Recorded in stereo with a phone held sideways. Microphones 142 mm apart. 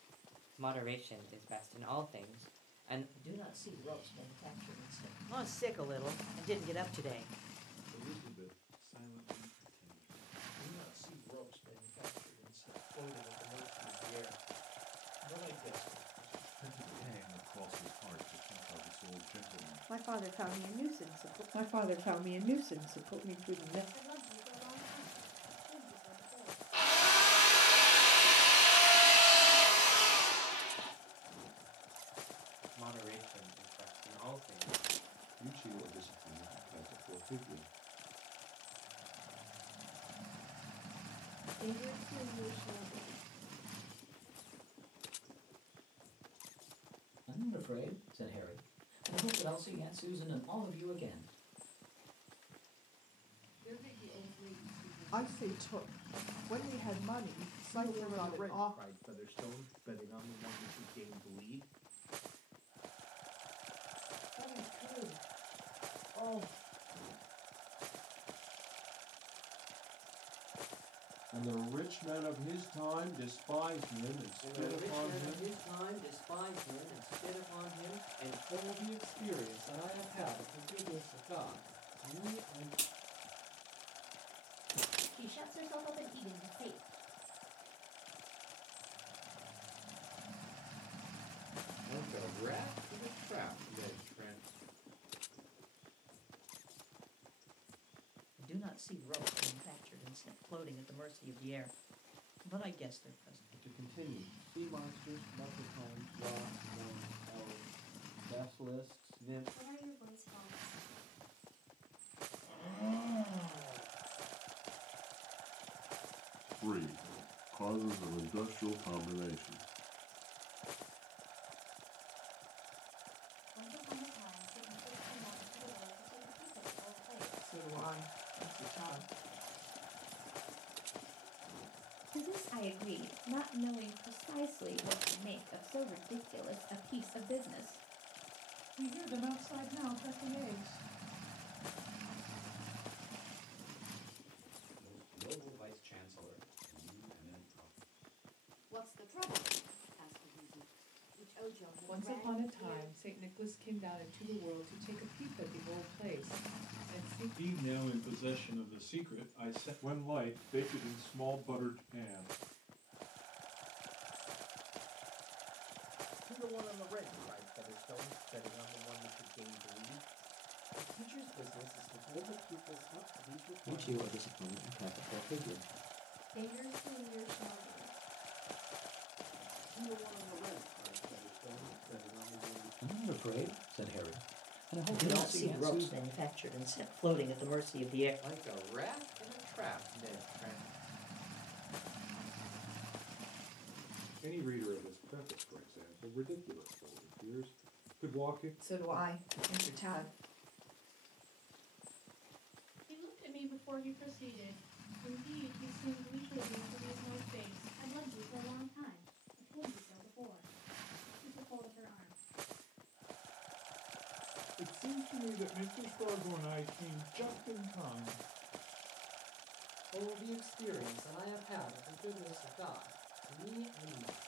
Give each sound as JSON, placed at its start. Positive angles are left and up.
{"t": 0.6, "sound": "a man speaking", "side_deg": -50, "distance_m": 0.5}
{"t": 3.1, "sound": "a man speaking", "side_deg": 65, "distance_m": 1.9}
{"t": 5.3, "sound": "a man speaking", "side_deg": 0, "distance_m": 0.5}
{"t": 7.9, "sound": "a man speaking", "side_deg": 65, "distance_m": 1.2}
{"t": 10.5, "sound": "a man speaking", "side_deg": 75, "distance_m": 2.5}
{"t": 16.6, "sound": "a man speaking", "side_deg": 35, "distance_m": 0.9}
{"t": 19.9, "sound": "a woman speaking", "side_deg": -20, "distance_m": 0.5}
{"t": 21.5, "sound": "a woman speaking", "side_deg": -55, "distance_m": 0.6}
{"t": 23.9, "sound": "a woman speaking", "side_deg": 65, "distance_m": 2.5}
{"t": 26.7, "sound": "a drill", "side_deg": 55, "distance_m": 1.2}
{"t": 32.8, "sound": "a man speaking", "side_deg": -20, "distance_m": 1.3}
{"t": 35.4, "sound": "a man speaking", "side_deg": -55, "distance_m": 0.7}
{"t": 41.6, "sound": "a woman speaking", "side_deg": 60, "distance_m": 2.0}
{"t": 47.3, "sound": "a man speaking", "side_deg": 60, "distance_m": 2.5}
{"t": 53.6, "sound": "a woman speaking", "side_deg": 70, "distance_m": 1.2}
{"t": 55.1, "sound": "a woman speaking", "side_deg": 30, "distance_m": 0.6}
{"t": 57.7, "sound": "a man speaking", "side_deg": 15, "distance_m": 0.9}
{"t": 64.4, "sound": "a woman speaking", "side_deg": 75, "distance_m": 2.0}
{"t": 71.3, "sound": "a man speaking", "side_deg": -35, "distance_m": 1.2}
{"t": 74.4, "sound": "a man speaking", "side_deg": 75, "distance_m": 2.5}
{"t": 78.5, "sound": "a man speaking", "side_deg": 60, "distance_m": 1.7}
{"t": 82.8, "sound": "a crack", "side_deg": 60, "distance_m": 1.4}
{"t": 85.1, "sound": "a woman speaking", "side_deg": 15, "distance_m": 1.3}
{"t": 91.9, "sound": "a man speaking", "side_deg": -85, "distance_m": 0.7}
{"t": 98.4, "sound": "a man speaking", "side_deg": 5, "distance_m": 0.6}
{"t": 103.5, "sound": "a man speaking", "side_deg": -35, "distance_m": 0.6}
{"t": 109.5, "sound": "a woman speaking", "side_deg": 75, "distance_m": 3.0}
{"t": 112.4, "sound": "a blender", "side_deg": 65, "distance_m": 1.2}
{"t": 116.6, "sound": "a man speaking", "side_deg": 20, "distance_m": 0.8}
{"t": 123.5, "sound": "a woman speaking", "side_deg": 75, "distance_m": 3.0}
{"t": 127.4, "sound": "a woman speaking", "side_deg": 70, "distance_m": 1.4}
{"t": 132.1, "sound": "a woman speaking", "side_deg": 60, "distance_m": 0.6}
{"t": 138.8, "sound": "a woman speaking", "side_deg": -20, "distance_m": 1.3}
{"t": 144.8, "sound": "a man speaking", "side_deg": 70, "distance_m": 2.5}
{"t": 148.7, "sound": "a woman speaking", "side_deg": 60, "distance_m": 0.9}
{"t": 151.9, "sound": "a woman speaking", "side_deg": -85, "distance_m": 0.7}
{"t": 157.4, "sound": "a man speaking", "side_deg": 65, "distance_m": 1.6}
{"t": 159.8, "sound": "a man speaking", "side_deg": 35, "distance_m": 1.6}
{"t": 166.3, "sound": "a man speaking", "side_deg": -20, "distance_m": 0.6}
{"t": 170.8, "sound": "a man speaking", "side_deg": 60, "distance_m": 1.7}
{"t": 173.7, "sound": "a man speaking", "side_deg": 50, "distance_m": 0.9}
{"t": 176.3, "sound": "a woman speaking", "side_deg": 70, "distance_m": 3.0}
{"t": 179.8, "sound": "a man speaking", "side_deg": 80, "distance_m": 1.5}
{"t": 182.8, "sound": "a man speaking", "side_deg": 50, "distance_m": 0.7}
{"t": 184.9, "sound": "a man speaking", "side_deg": 55, "distance_m": 0.8}
{"t": 188.2, "sound": "a man speaking", "side_deg": 0, "distance_m": 1.3}
{"t": 194.2, "sound": "a man speaking", "side_deg": -60, "distance_m": 0.6}
{"t": 198.6, "sound": "a woman speaking", "side_deg": 65, "distance_m": 1.4}
{"t": 202.9, "sound": "a woman speaking", "side_deg": 50, "distance_m": 1.8}
{"t": 207.8, "sound": "a woman speaking", "side_deg": 80, "distance_m": 1.5}
{"t": 214.6, "sound": "a man speaking", "side_deg": -75, "distance_m": 0.8}
{"t": 219.9, "sound": "a man speaking", "side_deg": 30, "distance_m": 1.4}